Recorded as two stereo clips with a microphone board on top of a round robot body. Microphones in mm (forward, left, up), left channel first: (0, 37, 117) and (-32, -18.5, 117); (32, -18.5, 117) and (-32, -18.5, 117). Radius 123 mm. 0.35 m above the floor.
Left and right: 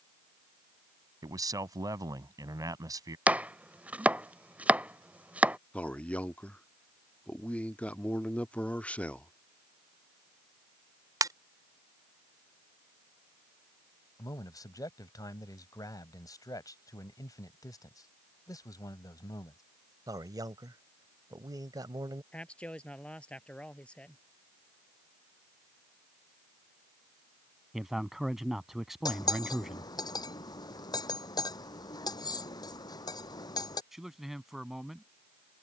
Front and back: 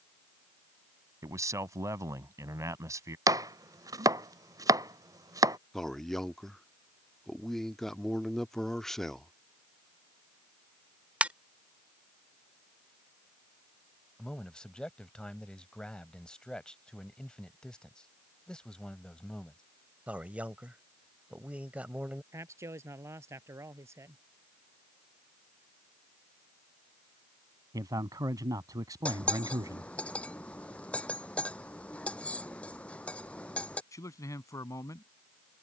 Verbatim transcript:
It was self-leveling in an atmosphere. Sorry, Yonker, but we ain't got more than enough for ourselves. A moment of subjective time that is grabbed and stretched to an infinite distance. This was one of those moments. Sorry, Yonker, but we ain't got more than... Perhaps Joey's not lost after all, he said. He had found courage enough to explain their intrusion. She looked at him for a moment,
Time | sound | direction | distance
1.2 | a man speaking | 145° right | ?
3.3 | chopping | 175° left | ?
5.7 | a man speaking | 70° left | ?
11.2 | a ringtone | 115° right | ?
14.2 | a man speaking | 75° left | ?
20.1 | a man speaking | 115° right | ?
22.3 | a man speaking | 135° left | ?
27.7 | a man speaking | 155° left | ?
29.1 | cutlery clinking | 70° left | ?
33.9 | a man speaking | 35° right | ?